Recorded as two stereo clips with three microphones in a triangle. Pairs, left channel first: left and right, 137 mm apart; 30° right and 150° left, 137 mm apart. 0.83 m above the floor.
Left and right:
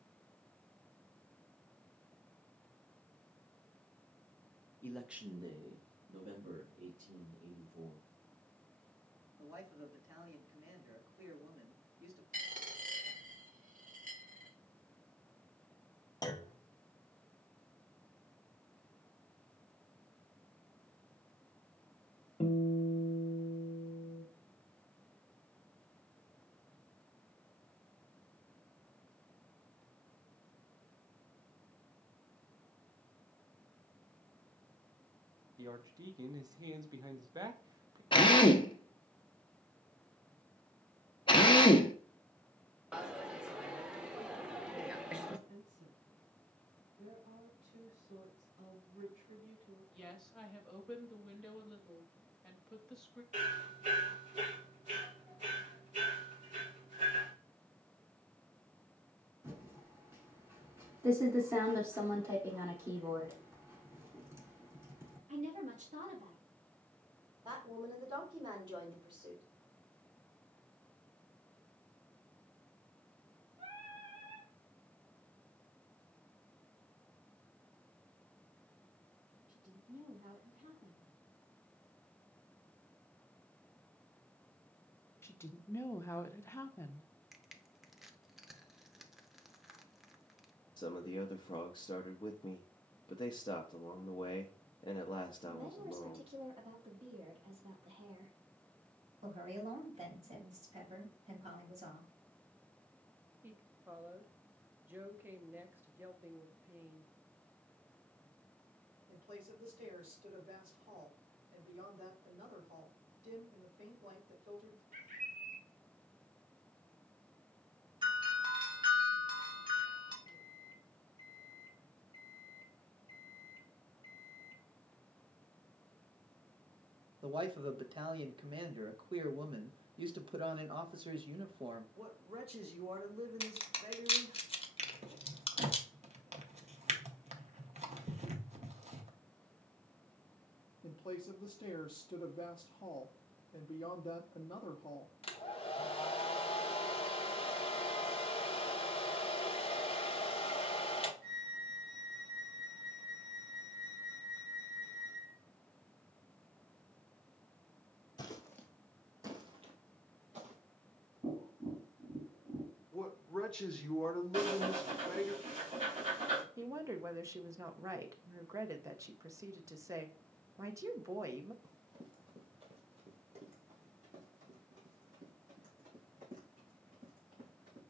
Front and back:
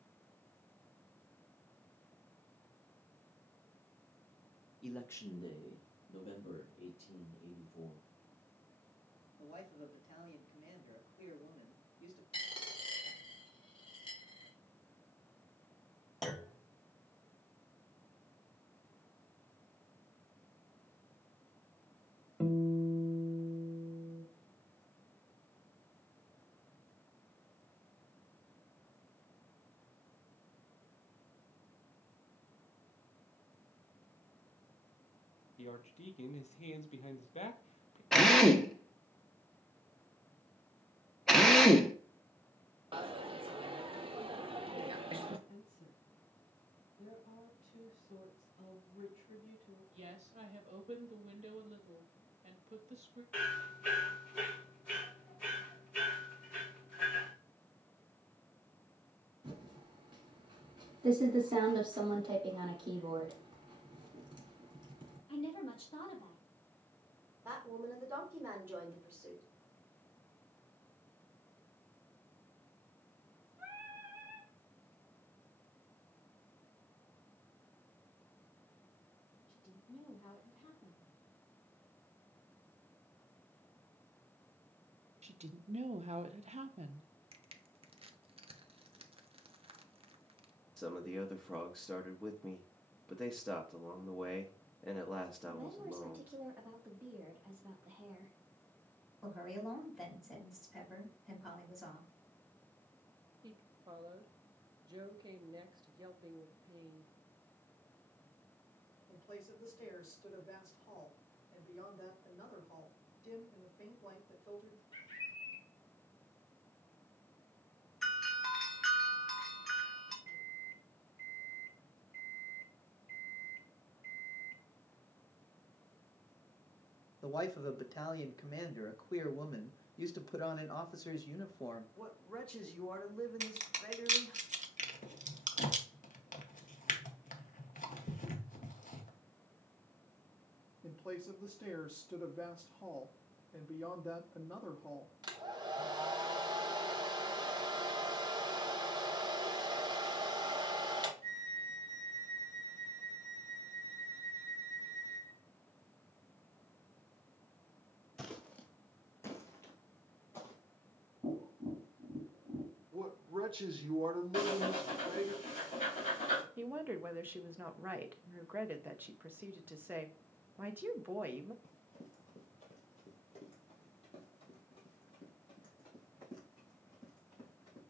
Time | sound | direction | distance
4.8 | a man speaking | 60° left | 0.6 m
9.4 | a man speaking | 30° right | 1.6 m
12.3 | a dropped coin | 80° right | 1.1 m
16.2 | a clunk | 55° left | 0.6 m
22.4 | a guitar | 65° left | 0.8 m
35.6 | a man speaking | 35° right | 0.6 m
38.1 | a drill | 55° left | 0.6 m
42.9 | a dropped coin | 170° right | 0.6 m
45.5 | a woman speaking | 55° right | 3.5 m
49.9 | a woman speaking | 175° left | 1.3 m
53.3 | hammering | 110° right | 2 m
59.4 | typing on a keyboard | 160° right | 1.4 m
65.3 | a woman speaking | 75° right | 1.5 m
67.5 | a woman speaking | 140° right | 2.5 m
73.6 | singing | 135° right | 1.9 m
79.5 | a woman speaking | 75° right | 3.5 m
85.2 | a woman speaking | 155° left | 0.6 m
87.3 | crushing | 175° right | 0.5 m
90.8 | a man speaking | 55° left | 0.5 m
95.5 | a woman speaking | 135° right | 1.3 m
99.2 | a woman speaking | 120° right | 3 m
103.4 | a woman speaking | 160° right | 0.8 m
109.1 | a woman speaking | 95° right | 3 m
114.9 | a bird | 85° right | 1.4 m
118.0 | a doorbell | 115° right | 1.0 m
120.3 | a microwave | 100° left | 0.6 m
127.2 | a man speaking | 75° right | 0.7 m
131.9 | a man speaking | 110° right | 1.2 m
133.4 | a crack | 130° left | 0.6 m
134.8 | a drawer | 50° right | 0.7 m
140.8 | a woman speaking | 45° left | 0.6 m
145.2 | a hair dryer | 110° left | 0.5 m
151.2 | a flute | 170° right | 2 m
158.2 | footsteps | 50° left | 1.0 m
161.2 | tapping | 125° right | 2.5 m
162.9 | a man speaking | 170° left | 0.9 m
164.3 | breathing | 55° right | 3 m
166.6 | a woman speaking | 140° right | 0.6 m
171.6 | running footsteps | 30° right | 1.6 m